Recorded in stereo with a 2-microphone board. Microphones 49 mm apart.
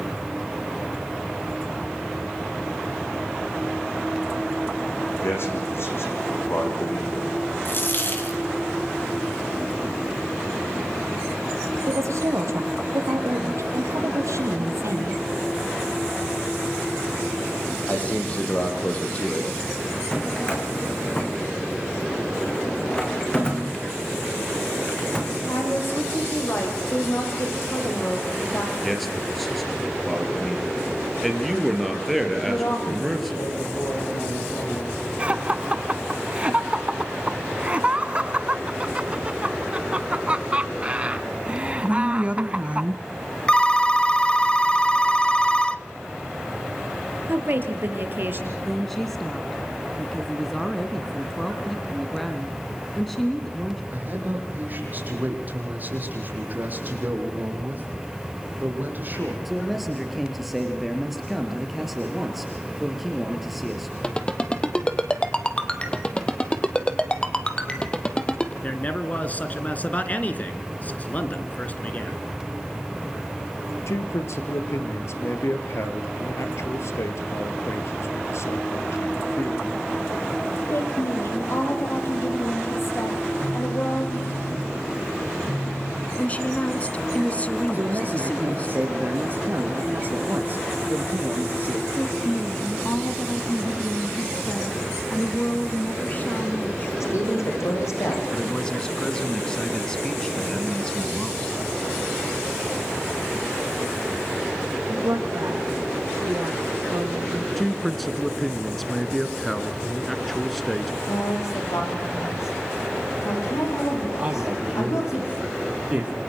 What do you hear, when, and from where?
5.2 s a man speaking: 55° left (ahead or behind), 7.5 m
7.7 s a dropped coin: 45° left (ahead or behind), 4 m
11.9 s a woman speaking: 75° right (ahead or behind), 5.5 m
17.9 s a man speaking: 25° left (ahead or behind), 6 m
20.1 s a drawer: 15° left (ahead or behind), 4.5 m
25.4 s a woman speaking: 50° left (ahead or behind), 6 m
28.8 s a man speaking: centre (ahead or behind), 4 m
32.5 s a woman speaking: 65° left (ahead or behind), 9.5 m
35.2 s laughter: 25° right (ahead or behind), 1.2 m
41.8 s a woman speaking: 25° right (ahead or behind), 1.1 m
43.5 s a phone ringing: 20° left (ahead or behind), 0.6 m
47.3 s a woman speaking: 45° right (ahead or behind), 4 m
48.6 s a woman speaking: 5° left (ahead or behind), 1.7 m
53.9 s a man speaking: 40° right (ahead or behind), 6.5 m
59.5 s a man speaking: 5° right (ahead or behind), 3.5 m
64.0 s a ringtone: 20° left (ahead or behind), 1.9 m
68.6 s a man speaking: 30° left (ahead or behind), 2 m
73.9 s a man speaking: 60° left (ahead or behind), 3 m
80.7 s a woman speaking: 55° left (ahead or behind), 5 m
83.2 s a phone buzzing: 60° left (ahead or behind), 6 m
86.2 s a woman speaking: 30° left (ahead or behind), 1.7 m
87.7 s a man speaking: 45° right (ahead or behind), 3 m
92.0 s a woman speaking: 35° left (ahead or behind), 1.4 m
97.0 s a man speaking: 75° left (ahead or behind), 9.5 m
98.3 s a man speaking: 15° left (ahead or behind), 1.5 m
104.9 s a woman speaking: 75° right (ahead or behind), 6 m
107.6 s a man speaking: centre (ahead or behind), 1.8 m
111.1 s a woman speaking: 75° left (ahead or behind), 9 m
114.2 s a man speaking: 30° right (ahead or behind), 5 m